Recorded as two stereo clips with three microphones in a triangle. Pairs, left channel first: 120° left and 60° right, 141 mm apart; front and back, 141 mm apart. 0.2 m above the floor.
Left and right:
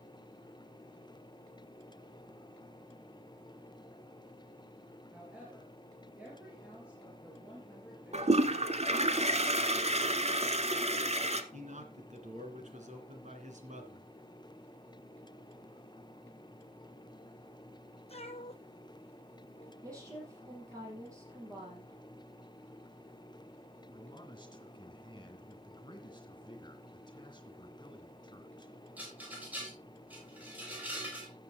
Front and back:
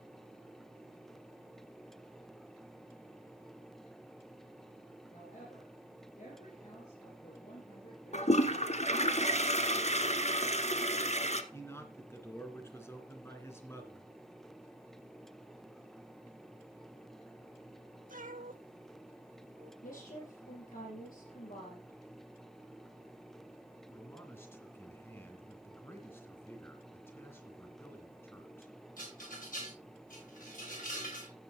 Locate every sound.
5.1 s a woman speaking: 20° left, 4 m
8.1 s a toilet flushing: 30° right, 1.0 m
11.5 s a man speaking: 70° right, 2.5 m
18.1 s a cat meowing: 165° left, 1.1 m
19.8 s a woman speaking: 5° left, 7 m
23.9 s a man speaking: 70° left, 2.5 m
29.0 s a rattle: 20° left, 5.5 m